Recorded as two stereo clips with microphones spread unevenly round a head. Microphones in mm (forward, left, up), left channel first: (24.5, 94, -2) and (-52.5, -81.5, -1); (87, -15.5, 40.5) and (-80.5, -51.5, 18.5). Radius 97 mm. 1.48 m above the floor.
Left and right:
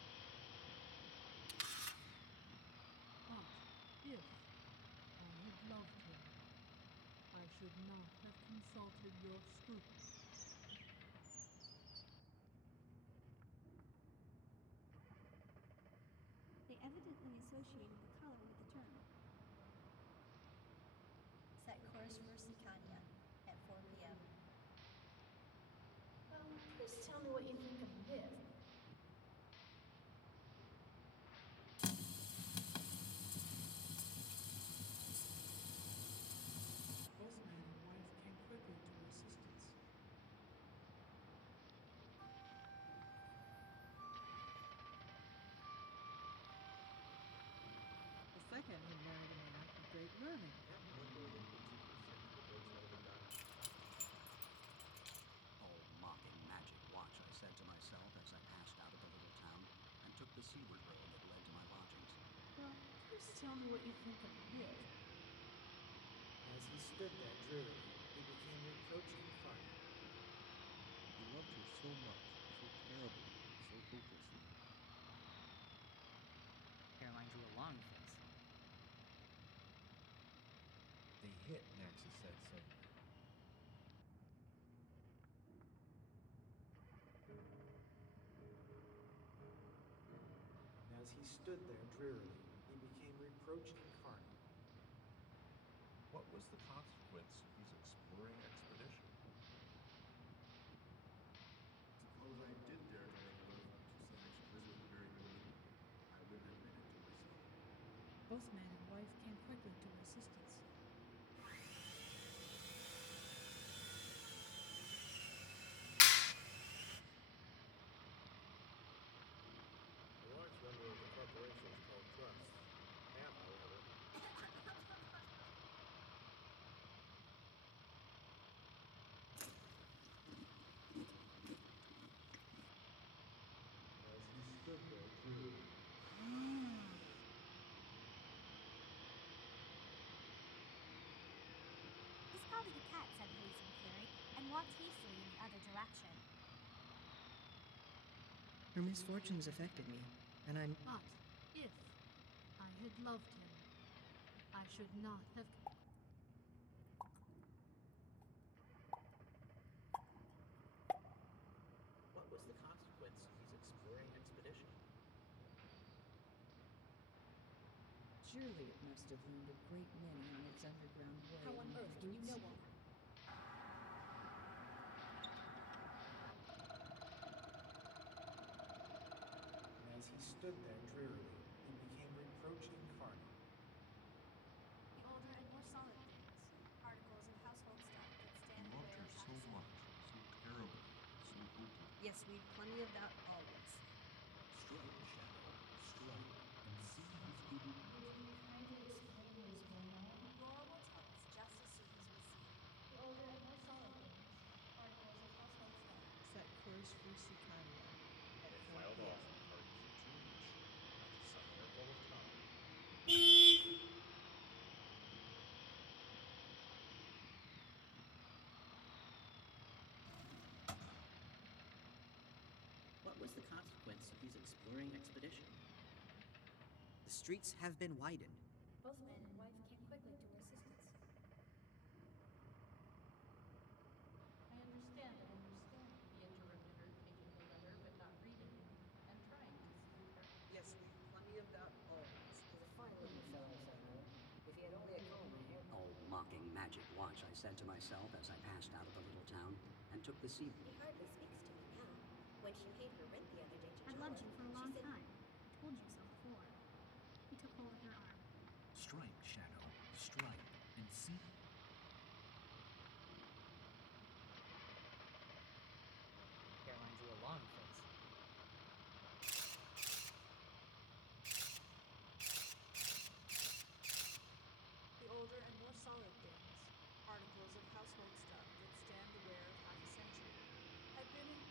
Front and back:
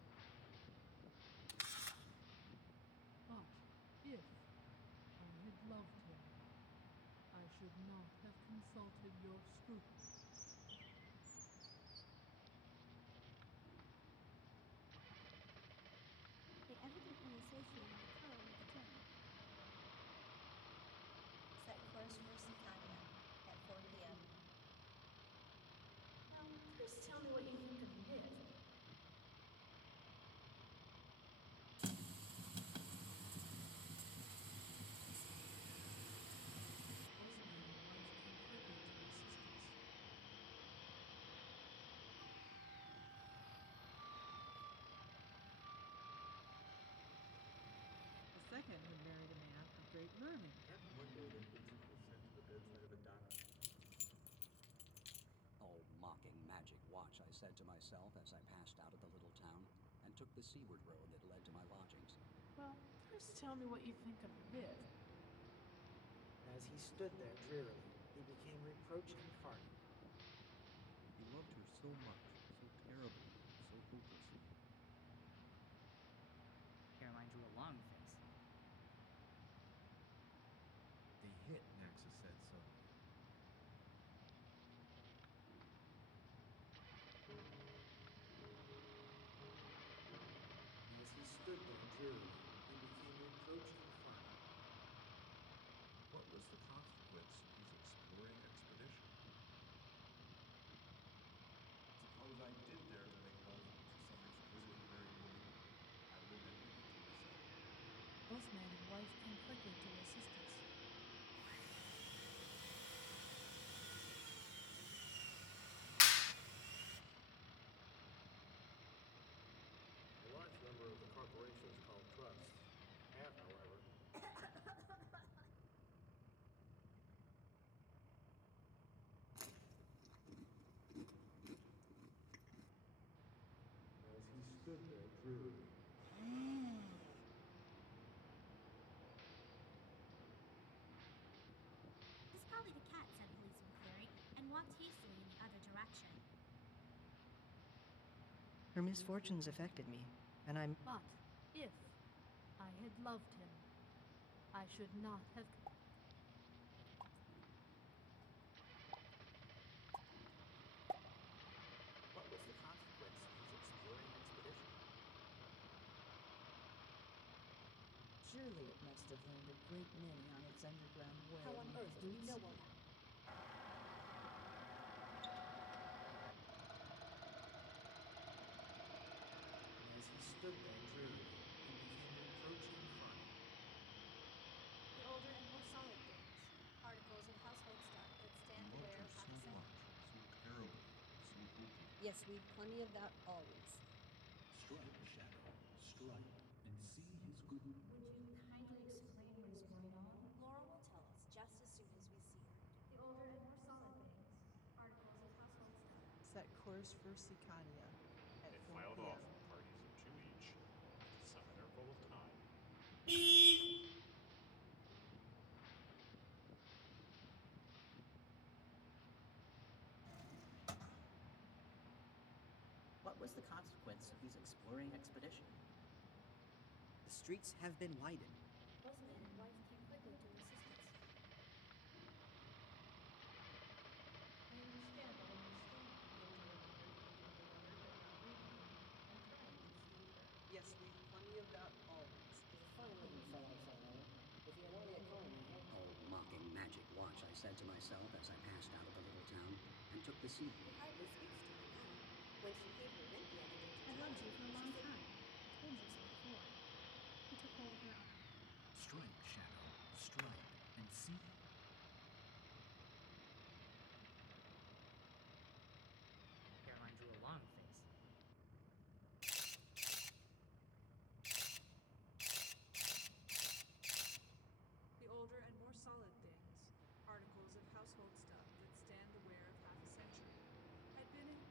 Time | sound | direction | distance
1.5 | a camera shutter | 90° right | 3 m
3.3 | a woman speaking | 140° right | 0.7 m
10.0 | a bird | 105° right | 6.5 m
16.7 | a woman speaking | 90° right | 3 m
21.6 | a woman speaking | 75° right | 7 m
26.3 | a woman speaking | 150° right | 7 m
31.8 | a running tap | 130° left | 0.8 m
37.2 | a woman speaking | 160° right | 4 m
42.2 | a flute | 120° right | 5 m
48.3 | a woman speaking | 155° right | 0.9 m
50.6 | a man speaking | 70° right | 7 m
53.3 | keys jangling | 25° right | 0.8 m
55.6 | a man speaking | 105° right | 0.9 m
62.6 | a woman speaking | 75° right | 2.5 m
66.4 | a man speaking | 75° right | 3.5 m
71.2 | a man speaking | 160° right | 0.5 m
77.0 | a man speaking | 40° left | 0.6 m
81.2 | a man speaking | 165° right | 1.5 m
87.3 | a piano | 75° right | 4 m
90.8 | a man speaking | 140° right | 4.5 m
96.1 | a man speaking | 175° right | 1.2 m
102.0 | a man speaking | 80° right | 9.5 m
108.3 | a woman speaking | 65° right | 1.8 m
111.3 | sawing | 150° right | 2.5 m
116.0 | a clap | 30° left | 0.7 m
120.2 | a man speaking | 60° right | 5 m
124.1 | a cough | 90° right | 0.8 m
129.3 | chewing | 95° right | 3.5 m
134.0 | a man speaking | 90° right | 4 m
136.0 | a blender | 120° right | 1.2 m
142.3 | a woman speaking | 165° left | 1.1 m
148.8 | a man speaking | 70° right | 0.7 m
150.8 | a woman speaking | 90° right | 1.1 m
155.7 | a pop | 140° left | 0.6 m
162.1 | a man speaking | 65° right | 6.5 m
168.2 | a woman speaking | 60° right | 1.2 m
171.4 | a woman speaking | 60° right | 4 m
173.3 | a doorbell | 75° right | 3.5 m
176.4 | a rattle | 100° right | 6 m
179.8 | a man speaking | 150° right | 3 m
185.0 | a woman speaking | 80° right | 4 m
188.6 | a man speaking | 30° left | 1.7 m
192.0 | a woman speaking | 110° right | 1.1 m
194.5 | a man speaking | 105° right | 4.5 m
197.8 | a woman speaking | 150° right | 8.5 m
200.4 | a woman speaking | 100° right | 5.5 m
202.9 | a woman speaking | 150° right | 5.5 m
206.2 | a woman speaking | 65° right | 1.3 m
208.5 | a man speaking | 75° right | 5 m
213.1 | a car horn | 135° right | 3 m
220.1 | a drawer | 100° right | 5 m
223.0 | a man speaking | 60° right | 3 m
227.1 | a man speaking | 45° left | 0.5 m
228.8 | a woman speaking | 100° right | 5 m
234.5 | a woman speaking | 115° right | 8.5 m
240.5 | a woman speaking | 80° right | 3 m
242.5 | a man speaking | 105° right | 5.5 m
245.7 | a man speaking | 135° right | 2.5 m
250.6 | a woman speaking | 90° right | 6 m
253.9 | a woman speaking | 35° right | 3 m
258.8 | a man speaking | 25° left | 1.7 m
260.2 | a clap | 60° right | 3 m
266.7 | a man speaking | 175° right | 1.1 m
269.2 | a camera shutter | 80° right | 1.6 m
275.0 | a woman speaking | 150° right | 1.9 m